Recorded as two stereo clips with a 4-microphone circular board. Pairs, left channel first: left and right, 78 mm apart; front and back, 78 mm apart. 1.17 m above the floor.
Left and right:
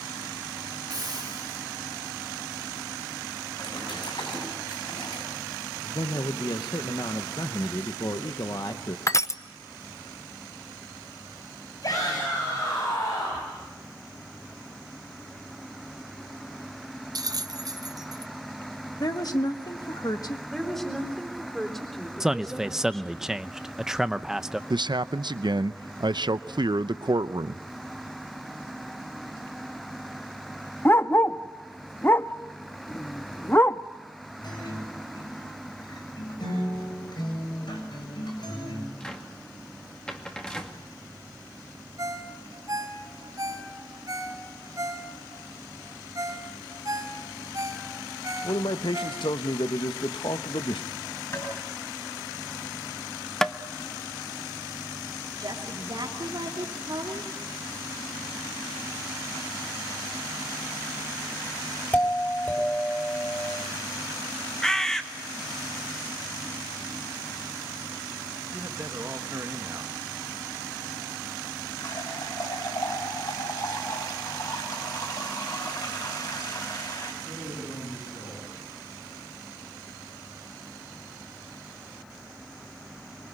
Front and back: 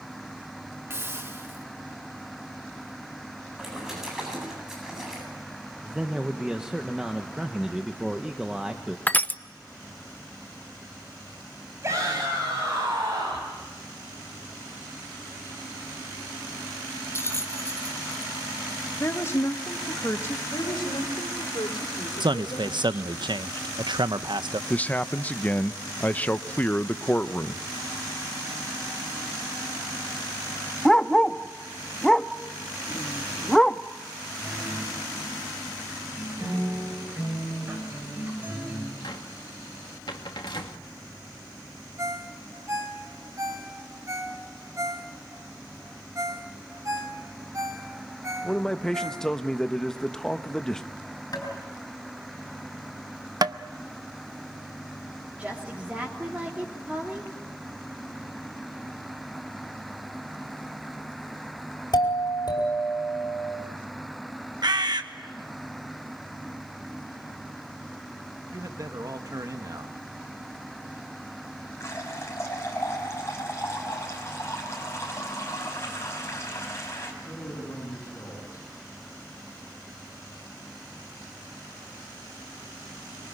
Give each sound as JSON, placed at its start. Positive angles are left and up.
{"t": 0.9, "sound": "a hiss", "azimuth_deg": -125, "distance_m": 3.5}
{"t": 3.6, "sound": "a splash", "azimuth_deg": 95, "distance_m": 8.0}
{"t": 5.8, "sound": "a man speaking", "azimuth_deg": 100, "distance_m": 1.4}
{"t": 9.1, "sound": "crushing", "azimuth_deg": 60, "distance_m": 0.8}
{"t": 11.8, "sound": "a shout", "azimuth_deg": 130, "distance_m": 7.0}
{"t": 17.1, "sound": "a bell", "azimuth_deg": -55, "distance_m": 0.7}
{"t": 19.0, "sound": "a woman speaking", "azimuth_deg": 55, "distance_m": 1.5}
{"t": 20.5, "sound": "a woman speaking", "azimuth_deg": 5, "distance_m": 4.0}
{"t": 22.2, "sound": "a man speaking", "azimuth_deg": -175, "distance_m": 0.8}
{"t": 24.7, "sound": "a man speaking", "azimuth_deg": -70, "distance_m": 0.5}
{"t": 30.9, "sound": "a dog barking", "azimuth_deg": 75, "distance_m": 0.6}
{"t": 34.4, "sound": "a guitar", "azimuth_deg": 110, "distance_m": 7.5}
{"t": 39.0, "sound": "a cupboard door", "azimuth_deg": 10, "distance_m": 2.5}
{"t": 42.0, "sound": "a ringtone", "azimuth_deg": -135, "distance_m": 4.0}
{"t": 48.4, "sound": "a man speaking", "azimuth_deg": 85, "distance_m": 1.0}
{"t": 51.3, "sound": "tapping", "azimuth_deg": 40, "distance_m": 6.5}
{"t": 53.4, "sound": "tapping", "azimuth_deg": 175, "distance_m": 0.6}
{"t": 55.4, "sound": "a woman speaking", "azimuth_deg": -110, "distance_m": 3.0}
{"t": 61.9, "sound": "a doorbell", "azimuth_deg": 20, "distance_m": 4.5}
{"t": 64.6, "sound": "a bird", "azimuth_deg": 170, "distance_m": 1.3}
{"t": 68.5, "sound": "a man speaking", "azimuth_deg": -140, "distance_m": 2.0}
{"t": 71.8, "sound": "a running tap", "azimuth_deg": 55, "distance_m": 5.5}
{"t": 77.2, "sound": "a man speaking", "azimuth_deg": 50, "distance_m": 7.5}